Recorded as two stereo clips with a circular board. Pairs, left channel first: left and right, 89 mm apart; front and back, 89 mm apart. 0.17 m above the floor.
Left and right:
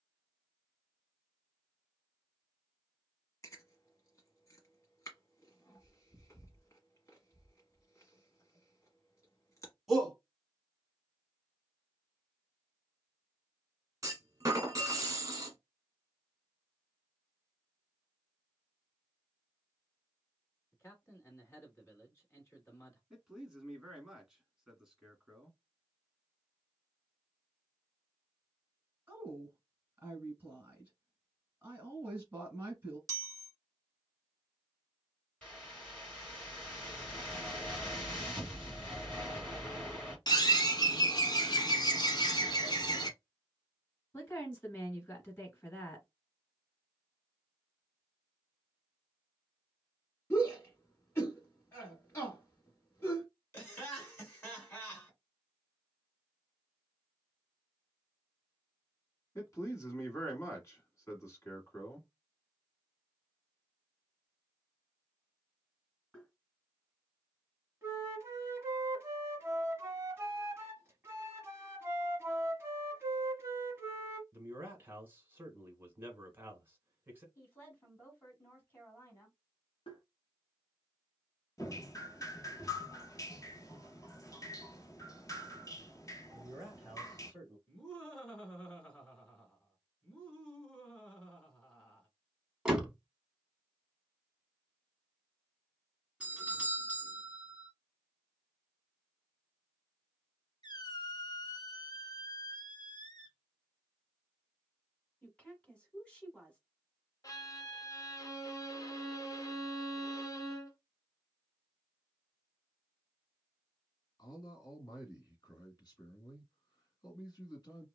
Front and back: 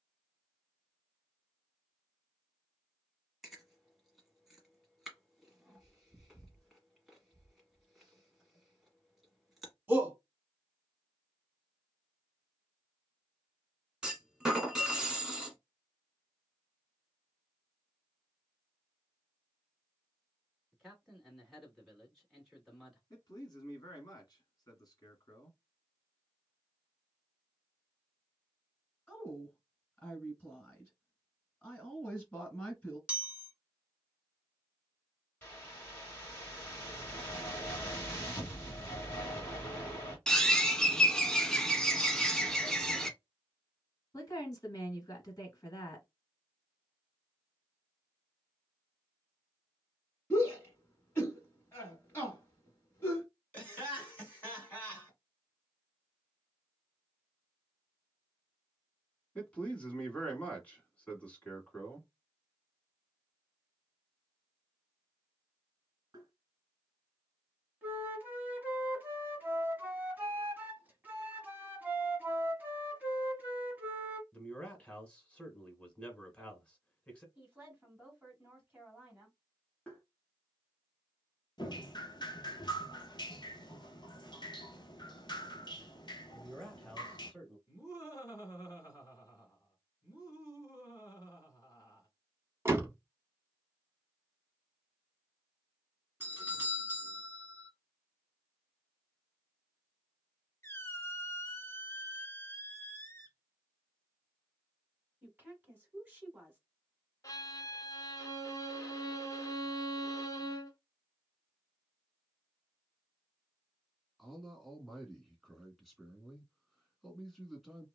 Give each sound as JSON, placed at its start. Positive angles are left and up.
{"t": 3.4, "sound": "chewing", "azimuth_deg": 90, "distance_m": 1.1}
{"t": 9.9, "sound": "a shout", "azimuth_deg": -170, "distance_m": 1.2}
{"t": 14.0, "sound": "a clunk", "azimuth_deg": -100, "distance_m": 1.2}
{"t": 20.7, "sound": "a man speaking", "azimuth_deg": 90, "distance_m": 1.5}
{"t": 23.1, "sound": "a man speaking", "azimuth_deg": 0, "distance_m": 1.4}
{"t": 29.1, "sound": "a woman speaking", "azimuth_deg": -50, "distance_m": 1.6}
{"t": 33.1, "sound": "a chime", "azimuth_deg": -110, "distance_m": 0.8}
{"t": 35.4, "sound": "a whoosh", "azimuth_deg": 25, "distance_m": 1.6}
{"t": 40.3, "sound": "a bird", "azimuth_deg": 80, "distance_m": 0.7}
{"t": 44.1, "sound": "a woman speaking", "azimuth_deg": 35, "distance_m": 1.6}
{"t": 50.3, "sound": "a shout", "azimuth_deg": 50, "distance_m": 1.3}
{"t": 53.5, "sound": "laughter", "azimuth_deg": 50, "distance_m": 1.9}
{"t": 59.4, "sound": "a man speaking", "azimuth_deg": 65, "distance_m": 1.3}
{"t": 66.1, "sound": "tapping", "azimuth_deg": 160, "distance_m": 1.5}
{"t": 67.8, "sound": "a flute", "azimuth_deg": -125, "distance_m": 1.0}
{"t": 74.3, "sound": "a man speaking", "azimuth_deg": -60, "distance_m": 1.1}
{"t": 77.3, "sound": "a woman speaking", "azimuth_deg": 130, "distance_m": 1.7}
{"t": 79.9, "sound": "tapping", "azimuth_deg": 75, "distance_m": 0.9}
{"t": 81.6, "sound": "dripping", "azimuth_deg": 35, "distance_m": 0.7}
{"t": 86.3, "sound": "a man speaking", "azimuth_deg": 75, "distance_m": 1.9}
{"t": 87.7, "sound": "laughter", "azimuth_deg": 20, "distance_m": 1.9}
{"t": 92.7, "sound": "a door slam", "azimuth_deg": -160, "distance_m": 0.7}
{"t": 96.2, "sound": "a doorbell", "azimuth_deg": -150, "distance_m": 1.5}
{"t": 100.6, "sound": "a squeak", "azimuth_deg": 60, "distance_m": 0.6}
{"t": 105.2, "sound": "a woman speaking", "azimuth_deg": 150, "distance_m": 1.4}
{"t": 107.2, "sound": "a violin", "azimuth_deg": 45, "distance_m": 0.6}
{"t": 114.2, "sound": "a man speaking", "azimuth_deg": 90, "distance_m": 2.0}